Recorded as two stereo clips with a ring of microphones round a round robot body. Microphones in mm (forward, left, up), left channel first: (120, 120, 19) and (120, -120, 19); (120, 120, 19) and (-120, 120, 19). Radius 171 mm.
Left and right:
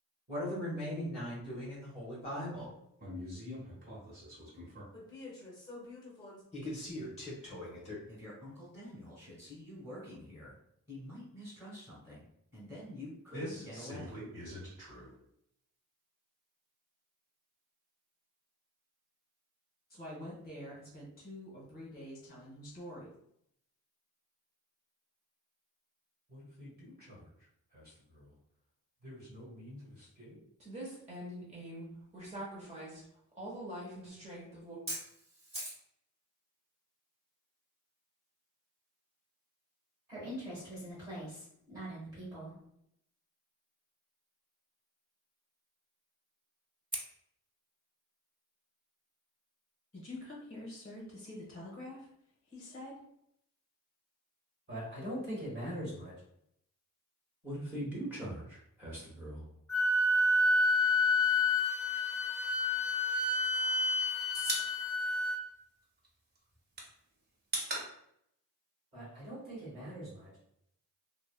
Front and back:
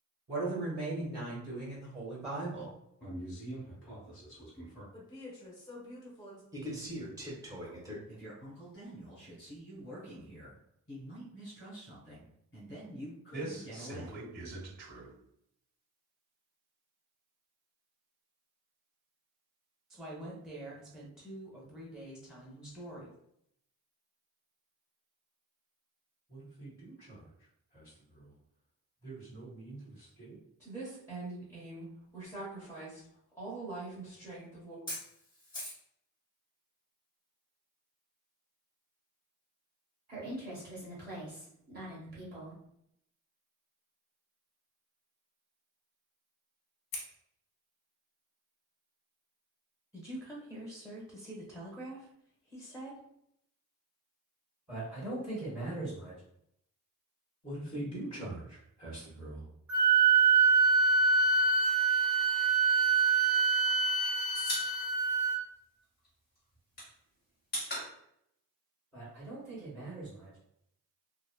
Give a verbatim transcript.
What are the remaining nine doing in the Holy Bible? He could see her tiptoeing at their. If your Uncle Daniel should see you working here, he might mistrust something, and then you couldn't This get away. simply isn't true. So I went there and spent two or three days telling him stories. To this end and aim were sacrificed all the life and strength of what Her interest was in the place, not in the people. Did you come here, sir, to see the telegraph? He said. But I don't think it matters much. What if they do charge? Asked the girl. But I don't think it matters much.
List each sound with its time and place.
0.3 s a woman speaking: 155° right, 1.8 m; by 2.8 s 125° left, 1.7 m
3.0 s a man speaking: 65° right, 1.3 m
4.9 s a woman speaking: 45° left, 0.9 m
6.5 s a man speaking: 120° left, 1.0 m
8.1 s a man speaking: 10° right, 1.6 m
13.3 s a man speaking: 165° right, 1.9 m
19.9 s a woman speaking: 95° left, 1.1 m
26.3 s a man speaking: 75° right, 1.9 m
30.6 s a woman speaking: 65° right, 1.0 m
34.9 s a camera shutter: 55° right, 1.4 m
40.1 s a woman speaking: 160° right, 1.4 m
46.9 s scissors: 15° right, 0.6 m
49.9 s a woman speaking: 95° left, 1.0 m
54.7 s a man speaking: 95° right, 1.2 m
57.4 s a man speaking: 20° right, 0.9 m
59.7 s a flute: 175° left, 1.1 m
64.3 s a pop: 45° right, 0.7 m
68.9 s a man speaking: 85° right, 1.5 m